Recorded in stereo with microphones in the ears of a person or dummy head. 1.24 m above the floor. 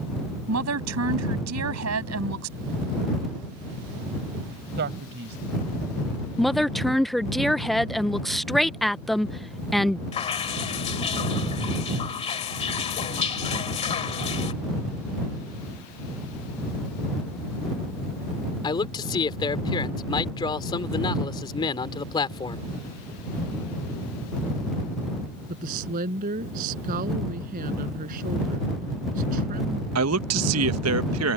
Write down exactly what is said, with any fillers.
Mother turned her dear head and looked. Socrates. Mother turned her dear head and looked straight at them, and I looked to see if their appearance might draw some of the Nautilus's men onto the platform. But the slender, scholarly hand on her shoulder was trembling. I looked to see if their appearance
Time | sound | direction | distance
0.5 | a woman speaking | 80° right | ?
4.8 | a man speaking | 60° right (ahead or behind) | ?
6.4 | a woman speaking | centre (ahead or behind) | ?
10.1 | dripping | 30° left (ahead or behind) | ?
18.6 | a man speaking | 25° left (ahead or behind) | ?
25.5 | a woman speaking | 50° right (ahead or behind) | ?
29.9 | a man speaking | 80° right | ?